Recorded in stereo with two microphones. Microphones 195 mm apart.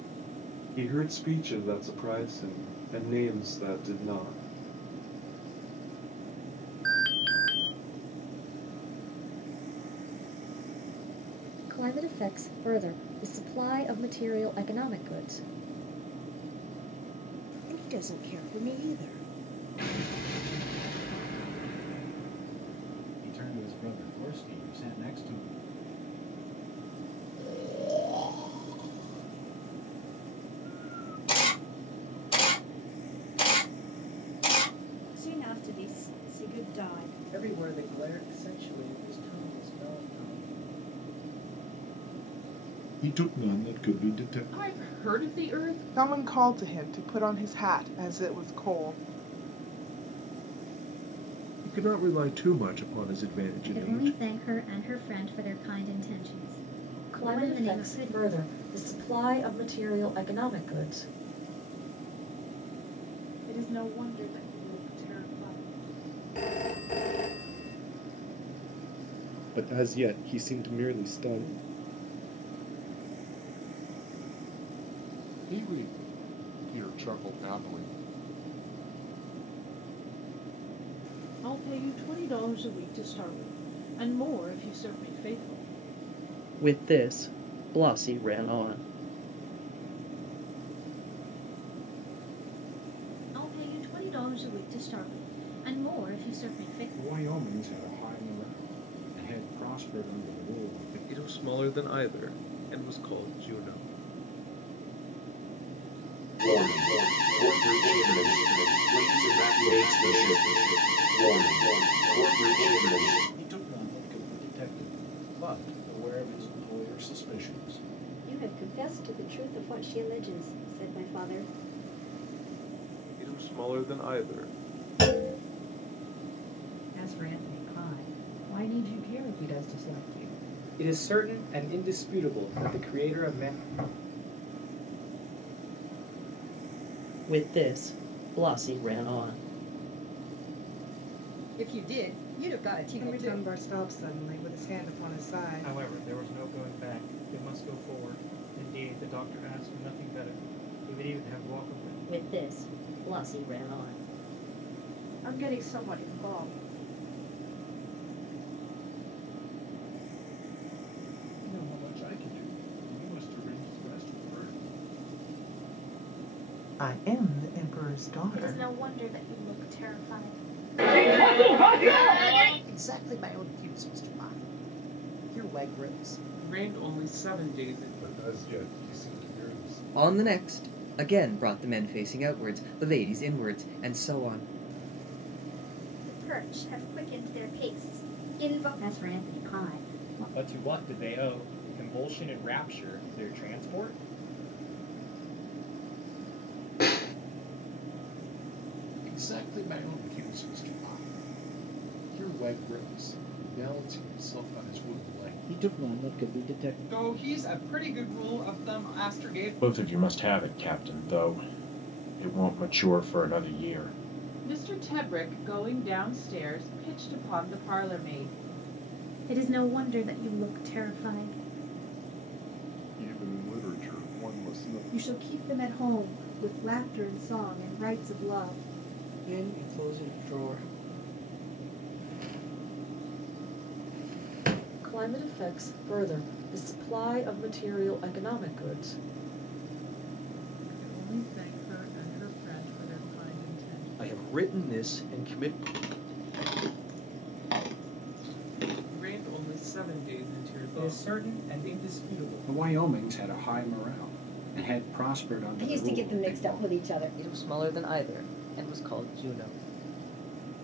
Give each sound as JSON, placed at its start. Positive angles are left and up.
{"t": 0.8, "sound": "a man speaking", "side_deg": -55, "distance_m": 1.4}
{"t": 6.8, "sound": "an alarm", "side_deg": 5, "distance_m": 0.8}
{"t": 11.7, "sound": "a woman speaking", "side_deg": -50, "distance_m": 0.6}
{"t": 17.7, "sound": "a woman speaking", "side_deg": -50, "distance_m": 0.5}
{"t": 19.8, "sound": "an explosion", "side_deg": 50, "distance_m": 1.1}
{"t": 23.2, "sound": "a man speaking", "side_deg": -50, "distance_m": 2.0}
{"t": 27.4, "sound": "snoring", "side_deg": 20, "distance_m": 1.8}
{"t": 31.3, "sound": "a camera shutter", "side_deg": 25, "distance_m": 1.1}
{"t": 35.2, "sound": "a woman speaking", "side_deg": 45, "distance_m": 0.9}
{"t": 37.3, "sound": "a man speaking", "side_deg": -50, "distance_m": 1.5}
{"t": 43.0, "sound": "a man speaking", "side_deg": 85, "distance_m": 0.9}
{"t": 44.5, "sound": "a woman speaking", "side_deg": -70, "distance_m": 1.4}
{"t": 46.0, "sound": "a woman speaking", "side_deg": -20, "distance_m": 0.6}
{"t": 51.6, "sound": "a man speaking", "side_deg": -75, "distance_m": 0.6}
{"t": 53.6, "sound": "a woman speaking", "side_deg": -75, "distance_m": 1.1}
{"t": 57.1, "sound": "a woman speaking", "side_deg": -80, "distance_m": 2.5}
{"t": 63.5, "sound": "a woman speaking", "side_deg": -80, "distance_m": 2.0}
{"t": 66.3, "sound": "a phone ringing", "side_deg": 40, "distance_m": 0.8}
{"t": 69.5, "sound": "a man speaking", "side_deg": -45, "distance_m": 0.6}
{"t": 75.5, "sound": "a man speaking", "side_deg": -30, "distance_m": 0.8}
{"t": 81.4, "sound": "a woman speaking", "side_deg": 15, "distance_m": 1.4}
{"t": 86.6, "sound": "a woman speaking", "side_deg": -45, "distance_m": 0.5}
{"t": 93.3, "sound": "a woman speaking", "side_deg": -80, "distance_m": 1.4}
{"t": 97.0, "sound": "a man speaking", "side_deg": -50, "distance_m": 0.9}
{"t": 101.1, "sound": "a man speaking", "side_deg": 85, "distance_m": 0.5}
{"t": 106.4, "sound": "an alarm", "side_deg": 50, "distance_m": 1.2}
{"t": 113.4, "sound": "a man speaking", "side_deg": -10, "distance_m": 2.0}
{"t": 118.3, "sound": "a woman speaking", "side_deg": -45, "distance_m": 1.2}
{"t": 123.2, "sound": "a man speaking", "side_deg": -10, "distance_m": 0.7}
{"t": 125.0, "sound": "a clunk", "side_deg": -70, "distance_m": 3.0}
{"t": 127.0, "sound": "a woman speaking", "side_deg": 55, "distance_m": 1.1}
{"t": 130.8, "sound": "a man speaking", "side_deg": -50, "distance_m": 1.1}
{"t": 132.5, "sound": "a crack", "side_deg": -80, "distance_m": 2.5}
{"t": 137.3, "sound": "a woman speaking", "side_deg": -35, "distance_m": 1.1}
{"t": 141.6, "sound": "a woman speaking", "side_deg": -70, "distance_m": 0.8}
{"t": 143.0, "sound": "a woman speaking", "side_deg": 60, "distance_m": 0.9}
{"t": 145.6, "sound": "a man speaking", "side_deg": -55, "distance_m": 2.0}
{"t": 152.1, "sound": "a woman speaking", "side_deg": -30, "distance_m": 1.3}
{"t": 155.2, "sound": "a woman speaking", "side_deg": -60, "distance_m": 1.9}
{"t": 161.4, "sound": "a man speaking", "side_deg": 40, "distance_m": 1.3}
{"t": 166.8, "sound": "a woman speaking", "side_deg": 10, "distance_m": 1.1}
{"t": 168.3, "sound": "a woman speaking", "side_deg": -85, "distance_m": 2.5}
{"t": 170.8, "sound": "a shout", "side_deg": -80, "distance_m": 2.0}
{"t": 172.7, "sound": "a man speaking", "side_deg": -15, "distance_m": 0.8}
{"t": 176.4, "sound": "a woman speaking", "side_deg": -70, "distance_m": 1.6}
{"t": 178.0, "sound": "a man speaking", "side_deg": -85, "distance_m": 2.5}
{"t": 179.9, "sound": "a woman speaking", "side_deg": -50, "distance_m": 0.7}
{"t": 186.1, "sound": "a woman speaking", "side_deg": -65, "distance_m": 1.8}
{"t": 188.8, "sound": "a woman speaking", "side_deg": -80, "distance_m": 1.7}
{"t": 190.3, "sound": "a man speaking", "side_deg": 45, "distance_m": 0.7}
{"t": 196.8, "sound": "a snare drum", "side_deg": 55, "distance_m": 0.6}
{"t": 199.0, "sound": "a man speaking", "side_deg": -50, "distance_m": 1.4}
{"t": 205.5, "sound": "a man speaking", "side_deg": -45, "distance_m": 0.5}
{"t": 206.9, "sound": "a woman speaking", "side_deg": -60, "distance_m": 2.0}
{"t": 209.6, "sound": "a man speaking", "side_deg": 30, "distance_m": 0.8}
{"t": 214.4, "sound": "a woman speaking", "side_deg": 20, "distance_m": 1.7}
{"t": 219.3, "sound": "a woman speaking", "side_deg": -65, "distance_m": 0.6}
{"t": 223.0, "sound": "a man speaking", "side_deg": 5, "distance_m": 0.9}
{"t": 224.9, "sound": "a woman speaking", "side_deg": -75, "distance_m": 1.7}
{"t": 229.3, "sound": "a drawer", "side_deg": -45, "distance_m": 0.5}
{"t": 234.8, "sound": "a woman speaking", "side_deg": 0, "distance_m": 2.0}
{"t": 240.7, "sound": "a woman speaking", "side_deg": -75, "distance_m": 1.0}
{"t": 244.0, "sound": "a man speaking", "side_deg": 5, "distance_m": 0.9}
{"t": 245.6, "sound": "chewing", "side_deg": -70, "distance_m": 0.9}
{"t": 248.9, "sound": "a woman speaking", "side_deg": -60, "distance_m": 2.0}
{"t": 250.8, "sound": "a man speaking", "side_deg": -75, "distance_m": 2.0}
{"t": 252.5, "sound": "a man speaking", "side_deg": -55, "distance_m": 1.2}
{"t": 255.6, "sound": "a woman speaking", "side_deg": -35, "distance_m": 1.1}
{"t": 257.2, "sound": "a man speaking", "side_deg": -20, "distance_m": 0.7}